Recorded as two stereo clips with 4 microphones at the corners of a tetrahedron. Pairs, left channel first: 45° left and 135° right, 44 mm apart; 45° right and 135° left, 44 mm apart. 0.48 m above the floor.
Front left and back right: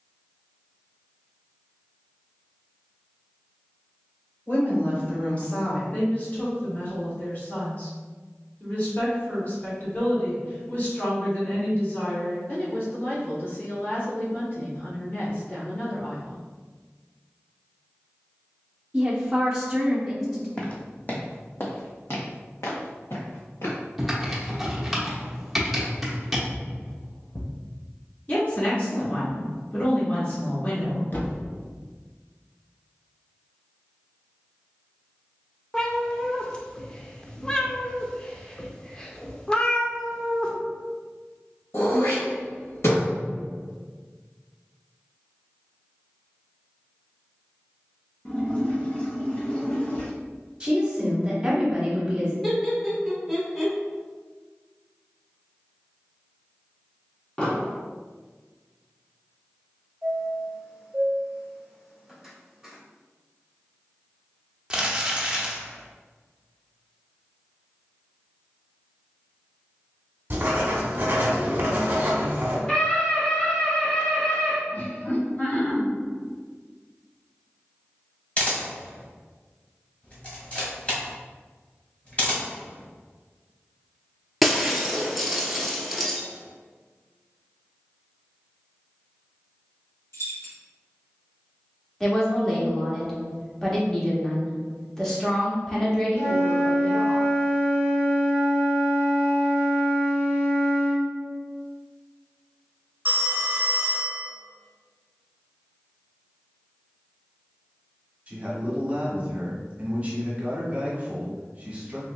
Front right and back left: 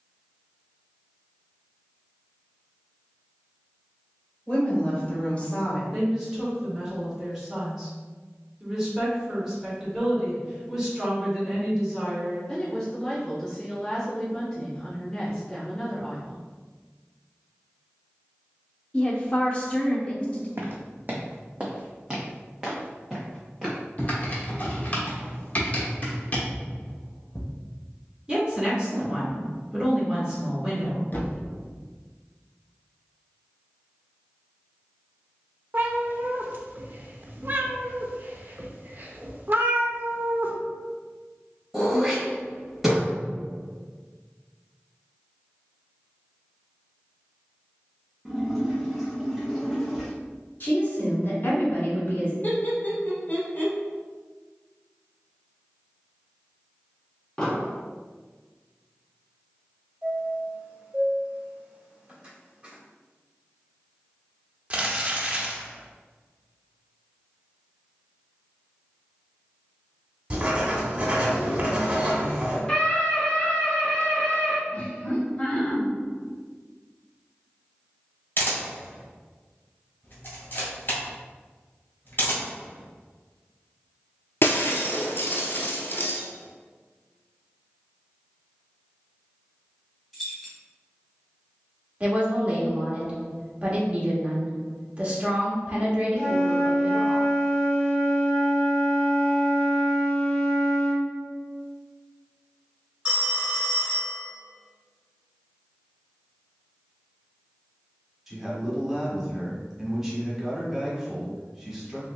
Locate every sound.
4.5 s a woman speaking: 15° left, 2.0 m; by 5.8 s 25° right, 1.1 m
5.9 s a woman speaking: 60° left, 1.6 m
12.5 s a woman speaking: 25° left, 1.1 m
18.9 s a woman speaking: 70° right, 0.8 m
20.6 s footsteps: 110° left, 0.9 m; by 23.8 s 45° left, 2 m
24.0 s typing on a keyboard: 45° right, 1.0 m
26.5 s footsteps: 15° left, 1.3 m
28.3 s a woman speaking: 80° left, 1.4 m
31.1 s a thud: 5° right, 1.1 m
35.7 s a cat meowing: 115° left, 0.5 m
41.7 s throat clearing: 50° left, 1.7 m
48.2 s a splash: 55° left, 1.1 m
50.6 s a woman speaking: 60° right, 1.6 m
52.4 s laughter: 40° right, 1.5 m
57.4 s an explosion: 10° left, 1.2 m
60.0 s a chime: 145° left, 1.3 m
64.7 s crumpling: 165° left, 0.7 m
70.3 s writing: 170° right, 1.1 m
72.7 s a scream: straight ahead, 1.1 m
74.7 s laughter: 10° left, 1.7 m
78.4 s a camera shutter: 15° right, 1.7 m
84.4 s breaking glass: 45° right, 0.7 m
90.1 s keys jangling: 45° left, 1.7 m
92.0 s a woman speaking: 115° left, 1.1 m
96.2 s a flute: 15° left, 1.6 m
103.0 s a phone ringing: 170° right, 0.9 m
108.3 s a man speaking: 150° right, 1.2 m